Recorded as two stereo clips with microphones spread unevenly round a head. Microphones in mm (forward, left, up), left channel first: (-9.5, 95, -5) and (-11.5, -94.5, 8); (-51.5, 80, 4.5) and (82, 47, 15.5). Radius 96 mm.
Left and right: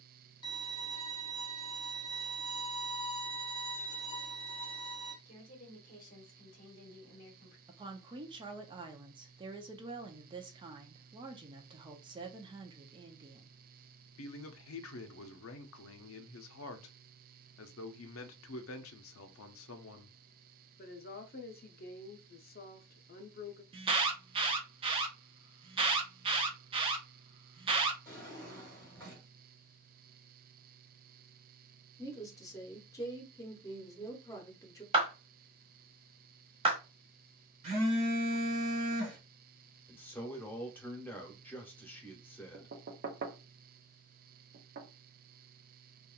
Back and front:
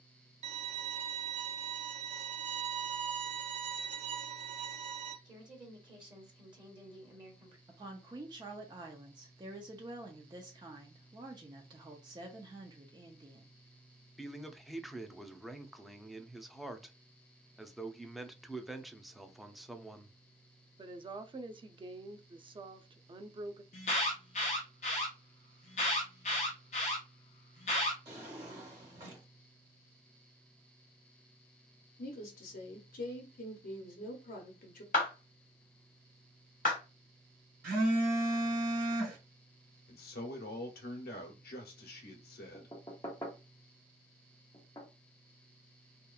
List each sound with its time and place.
0.4 s a violin: 20° left, 0.7 m
5.2 s a woman speaking: 40° left, 1.1 m
7.7 s a woman speaking: 45° right, 0.5 m
14.2 s a man speaking: 75° left, 0.5 m
20.8 s a woman speaking: 45° left, 0.5 m
23.7 s an alarm: 145° right, 0.5 m
28.1 s a drawer: 20° left, 1.8 m
32.0 s a woman speaking: 165° left, 0.9 m
34.9 s a clap: 145° right, 1.0 m
37.6 s a phone buzzing: 30° right, 1.7 m
39.9 s a man speaking: 170° left, 0.9 m
42.5 s knocking: 120° right, 0.6 m